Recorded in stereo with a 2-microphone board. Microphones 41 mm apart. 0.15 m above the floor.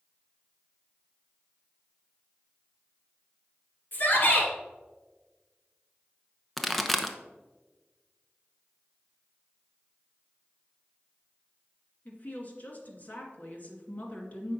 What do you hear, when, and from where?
3.9 s a shout: 50° left (ahead or behind), 3.5 m
6.6 s a pop: centre (ahead or behind), 0.7 m
12.1 s a woman speaking: 45° left (ahead or behind), 2 m